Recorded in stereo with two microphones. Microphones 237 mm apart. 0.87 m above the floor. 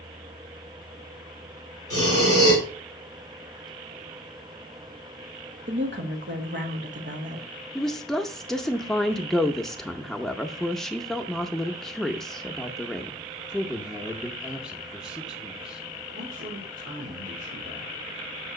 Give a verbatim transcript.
The newcomer glared round at the valet. He was less disinclined to go this time, however, for she felt not a little curious about the ring. Torpenhow had been absent for six weeks. What sort of time did she have?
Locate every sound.
1.9 s breathing: 75° right (ahead or behind), 3 m
5.7 s a woman speaking: 50° right (ahead or behind), 1.4 m
7.8 s a woman speaking: centre (ahead or behind), 0.6 m
13.5 s a man speaking: centre (ahead or behind), 0.6 m
16.1 s a man speaking: 70° right (ahead or behind), 2 m